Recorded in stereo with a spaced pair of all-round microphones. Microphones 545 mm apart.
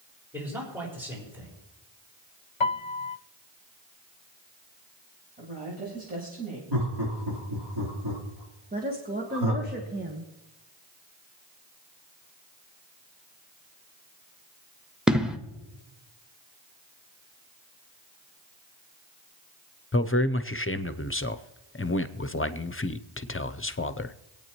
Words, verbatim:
It is not quite the same thing. Arrived at his destiny. Let us go up and worship him. Felt very much ashamed of himself, and went with lagging feet to tell his father.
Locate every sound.
0.3 s a man speaking: 5° right (ahead or behind), 5 m
2.6 s a piano: 55° left (ahead or behind), 0.6 m
5.4 s a woman speaking: 15° right (ahead or behind), 9 m
6.7 s laughter: 45° right (ahead or behind), 4 m
8.7 s a woman speaking: 15° right (ahead or behind), 1.6 m
15.1 s an explosion: centre (ahead or behind), 1.0 m
19.9 s a man speaking: 25° left (ahead or behind), 0.6 m